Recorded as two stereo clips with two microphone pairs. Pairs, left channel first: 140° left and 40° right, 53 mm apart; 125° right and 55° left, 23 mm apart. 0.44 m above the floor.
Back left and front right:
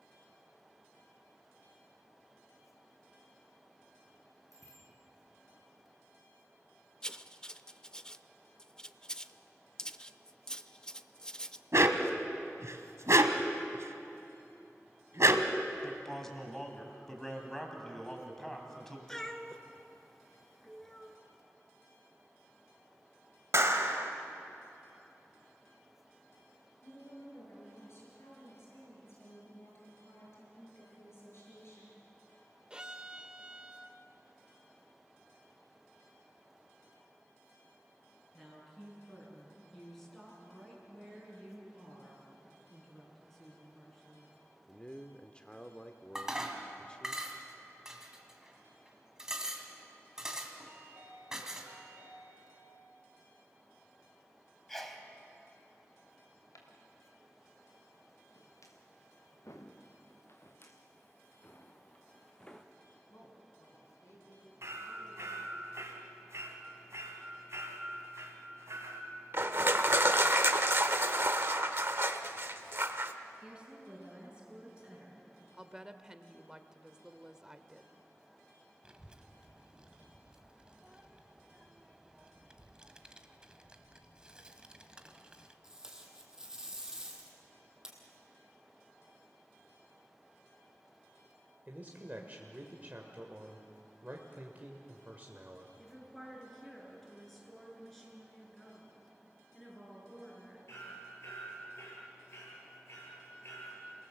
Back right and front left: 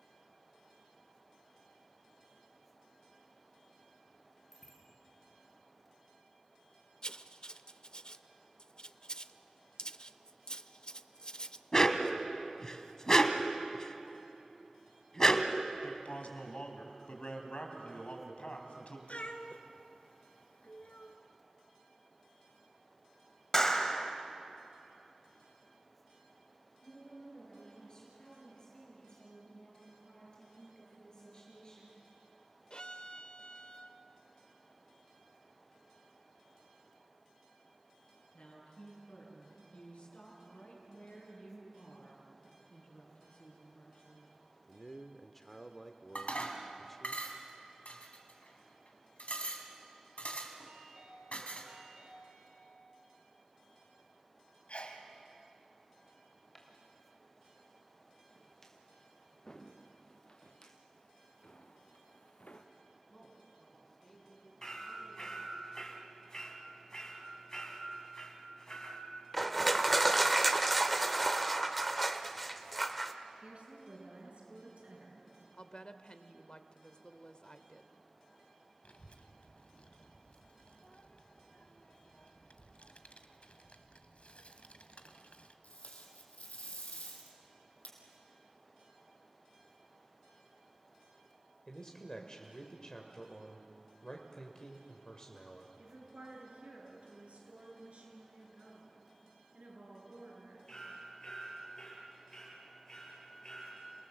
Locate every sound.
4.5 s a bicycle bell: 155° left, 5.5 m
7.0 s writing: 150° right, 0.5 m
11.7 s a dog barking: 65° right, 1.2 m
15.8 s a man speaking: 135° right, 3 m
19.1 s a cat meowing: 135° right, 1.3 m
23.5 s a clap: 60° right, 1.7 m
26.8 s a woman speaking: straight behind, 7 m
32.7 s a violin: 110° right, 0.7 m
38.3 s a woman speaking: 140° right, 6 m
44.7 s a man speaking: 175° left, 0.7 m
46.1 s dishes clattering: 115° right, 2 m
50.6 s a chime: 20° left, 4 m
54.7 s a sneeze: 135° right, 2.5 m
56.5 s footsteps: 155° left, 4 m; by 62.7 s 140° right, 1.7 m
63.1 s a man speaking: 165° left, 5 m
64.6 s hammering: 65° right, 2.5 m
69.3 s crushing: 40° right, 1.1 m
73.4 s a woman speaking: 35° left, 5.5 m
75.5 s a woman speaking: 110° right, 1.1 m
78.8 s a child speaking: 110° right, 1.4 m
85.6 s tape being pulled: 115° right, 3 m
91.7 s a man speaking: 85° right, 1.5 m
95.8 s a woman speaking: 55° left, 5.5 m
100.7 s hammering: 175° left, 7 m